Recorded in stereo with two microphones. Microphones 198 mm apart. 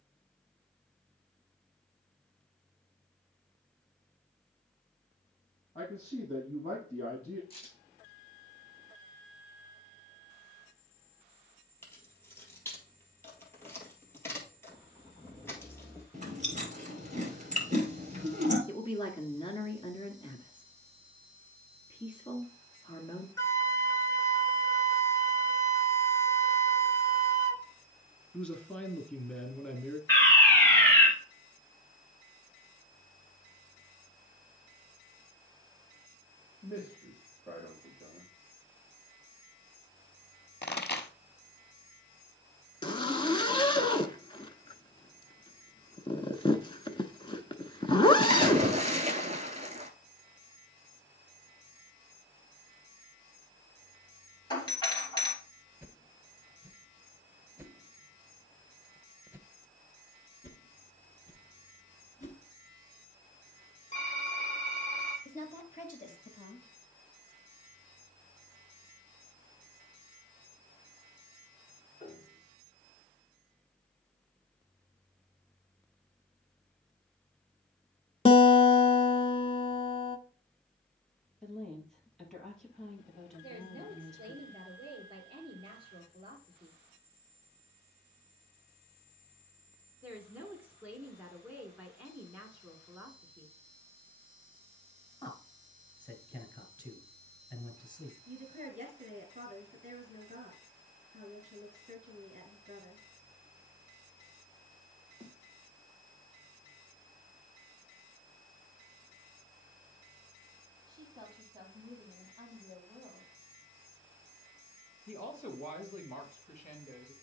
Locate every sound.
5.8 s a man speaking: 35° left (ahead or behind), 4 m
7.5 s a crack: 30° left (ahead or behind), 5.5 m
11.8 s keys jangling: 10° left (ahead or behind), 1.6 m
16.1 s chewing: 40° right (ahead or behind), 2 m
18.7 s a woman speaking: 25° left (ahead or behind), 1.5 m
23.4 s a flute: 15° left (ahead or behind), 0.8 m
28.3 s a man speaking: 5° left (ahead or behind), 1.2 m
30.1 s a fire alarm: 15° left (ahead or behind), 3.5 m
36.6 s a man speaking: 10° right (ahead or behind), 3.5 m
40.6 s a pop: 60° left (ahead or behind), 1.1 m
42.8 s a zipper: 25° left (ahead or behind), 0.5 m
48.2 s a splash: 35° right (ahead or behind), 0.8 m
54.5 s a doorbell: 20° left (ahead or behind), 3 m
55.8 s a whoosh: 10° right (ahead or behind), 0.6 m
60.4 s a whoosh: 40° left (ahead or behind), 1.1 m
63.9 s typing on a keyboard: 35° left (ahead or behind), 3 m
65.2 s a woman speaking: 40° left (ahead or behind), 1.7 m
72.0 s a piano: 30° left (ahead or behind), 3.5 m
78.2 s a guitar: 30° left (ahead or behind), 0.5 m
81.4 s a woman speaking: 5° left (ahead or behind), 2.5 m
83.4 s a woman speaking: 25° right (ahead or behind), 2.5 m
90.0 s a woman speaking: 10° right (ahead or behind), 1.5 m
95.2 s a man speaking: 20° left (ahead or behind), 1.7 m
98.3 s a woman speaking: 40° right (ahead or behind), 1.7 m
105.2 s a snare drum: 10° right (ahead or behind), 3.5 m
110.9 s a woman speaking: 20° right (ahead or behind), 3.5 m
115.1 s a woman speaking: 40° left (ahead or behind), 2.5 m